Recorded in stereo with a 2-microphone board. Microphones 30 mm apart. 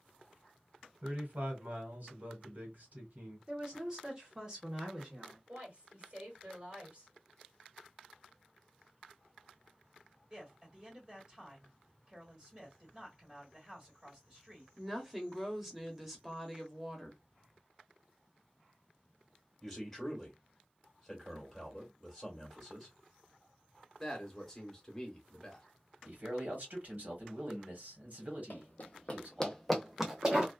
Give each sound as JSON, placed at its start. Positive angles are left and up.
{"t": 1.0, "sound": "a man speaking", "side_deg": -50, "distance_m": 1.5}
{"t": 3.5, "sound": "a woman speaking", "side_deg": -20, "distance_m": 1.2}
{"t": 5.5, "sound": "a woman speaking", "side_deg": -35, "distance_m": 1.7}
{"t": 10.3, "sound": "a man speaking", "side_deg": -20, "distance_m": 1.4}
{"t": 14.8, "sound": "a woman speaking", "side_deg": -5, "distance_m": 0.9}
{"t": 19.6, "sound": "a man speaking", "side_deg": 5, "distance_m": 1.4}
{"t": 24.0, "sound": "a man speaking", "side_deg": 10, "distance_m": 0.9}
{"t": 26.1, "sound": "a man speaking", "side_deg": -50, "distance_m": 1.4}
{"t": 28.5, "sound": "running footsteps", "side_deg": 65, "distance_m": 0.9}